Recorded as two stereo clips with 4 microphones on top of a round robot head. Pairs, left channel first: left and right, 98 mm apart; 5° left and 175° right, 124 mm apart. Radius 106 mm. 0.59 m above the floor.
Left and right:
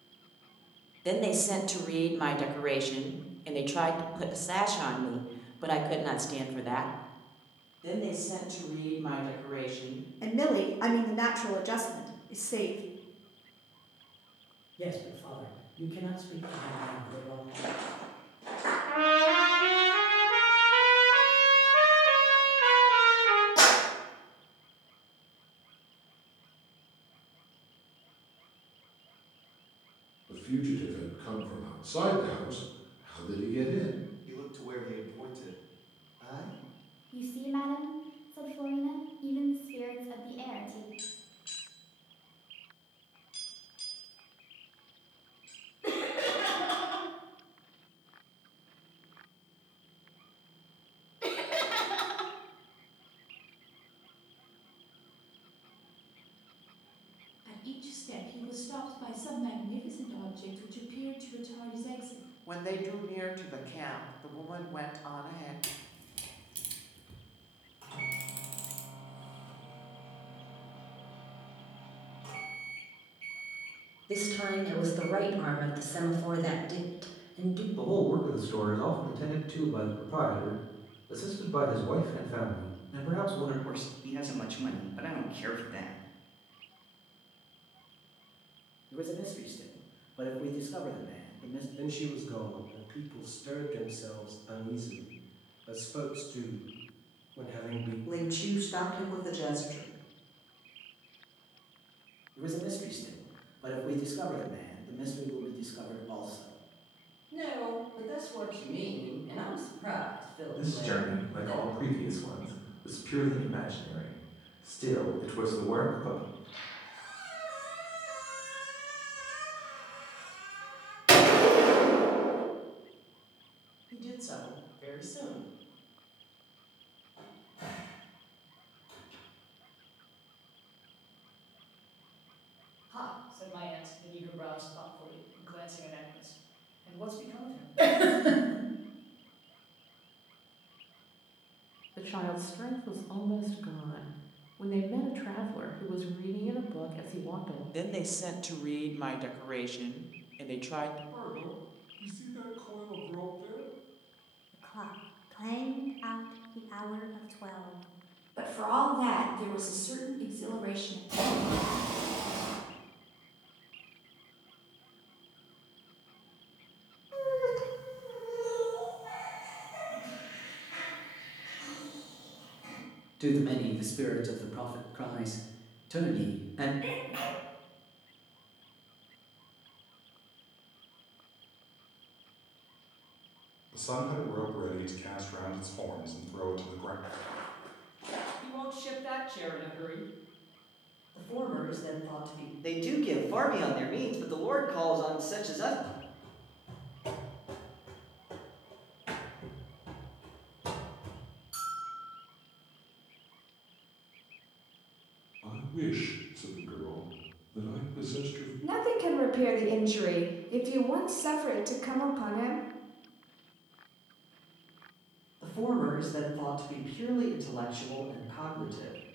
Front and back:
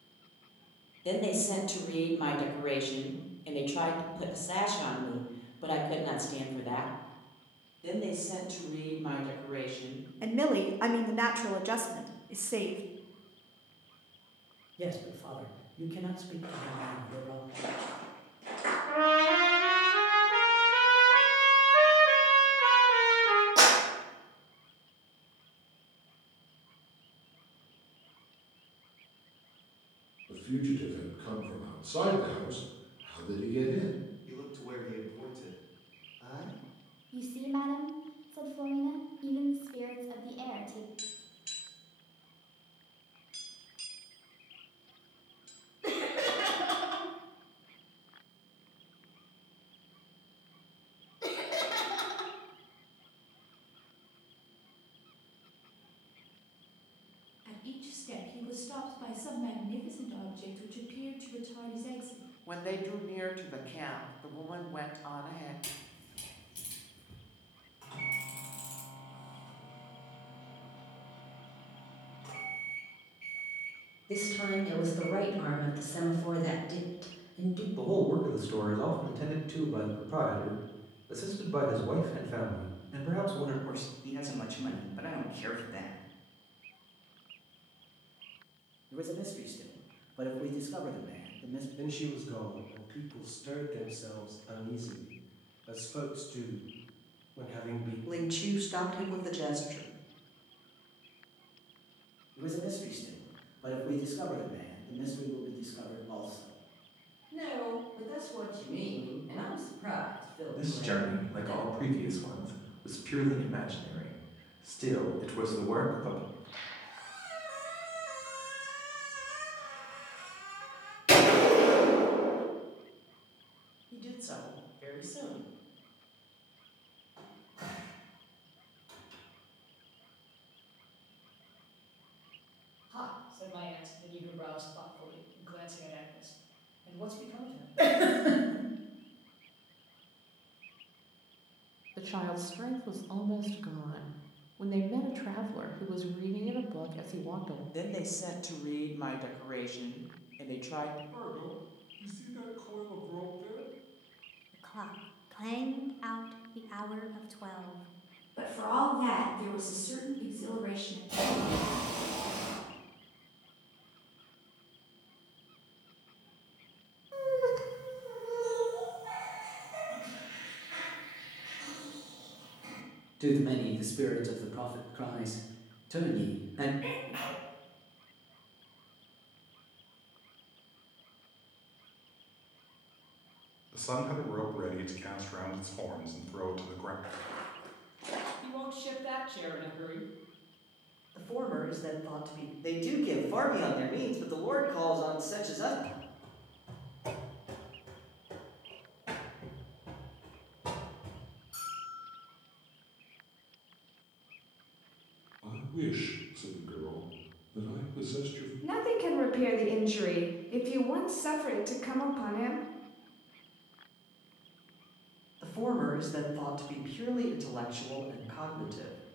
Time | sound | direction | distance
1.1 | a woman speaking | straight ahead | 0.8 m
7.8 | a woman speaking | 140° right | 1.2 m
10.2 | a woman speaking | 120° left | 0.6 m
14.8 | a man speaking | 130° left | 0.9 m
16.4 | footsteps | 90° right | 1.5 m
18.9 | a trumpet | 105° right | 0.6 m
23.6 | a clap | 130° left | 1.3 m
30.3 | a man speaking | 170° left | 1.6 m
34.3 | a man speaking | 80° right | 1.8 m
37.1 | a woman speaking | 155° left | 0.9 m
41.0 | tapping | 100° left | 1.9 m
45.8 | laughter | 135° left | 0.7 m
51.2 | laughter | 25° left | 0.7 m
57.5 | a woman speaking | 75° left | 1.5 m
62.5 | a woman speaking | 60° left | 0.8 m
65.6 | a camera shutter | 55° right | 0.7 m
67.8 | a microwave | 95° right | 1.5 m
74.1 | a woman speaking | 55° right | 1.5 m
77.8 | a man speaking | 125° left | 1.7 m
83.6 | a man speaking | 35° right | 1.0 m
88.9 | a man speaking | 135° left | 0.7 m
91.8 | a man speaking | 75° right | 1.5 m
98.1 | a woman speaking | 100° left | 1.1 m
102.4 | a man speaking | 60° right | 1.7 m
107.3 | a woman speaking | 100° right | 1.8 m
110.5 | a man speaking | 100° left | 1.1 m
116.3 | a squeak | 110° left | 1.5 m
121.1 | a gunshot | 45° right | 2.0 m
123.9 | a woman speaking | 70° left | 1.2 m
127.2 | a cupboard door | 120° left | 0.9 m
132.9 | a man speaking | 150° right | 1.5 m
137.8 | a giggle | 115° right | 0.8 m
142.0 | a woman speaking | 145° left | 0.6 m
147.7 | a woman speaking | straight ahead | 0.6 m
151.1 | a man speaking | 115° right | 1.0 m
154.5 | a woman speaking | 90° left | 0.7 m
158.4 | a woman speaking | 55° right | 1.9 m
161.1 | a splash | 130° right | 1.4 m
167.1 | laughter | 135° left | 0.8 m
173.2 | a man speaking | 175° right | 0.9 m
176.8 | a sneeze | 100° right | 1.8 m
183.7 | a man speaking | 80° left | 0.9 m
187.0 | footsteps | 155° left | 0.5 m
188.4 | a man speaking | straight behind | 1.0 m
191.2 | a man speaking | 100° left | 1.3 m
192.6 | a man speaking | 25° left | 1.0 m
195.8 | running footsteps | 110° left | 1.3 m
201.5 | a bell | 55° right | 1.8 m
205.4 | a man speaking | 170° right | 1.0 m
208.6 | a woman speaking | 75° right | 0.8 m
215.4 | a man speaking | 100° left | 1.6 m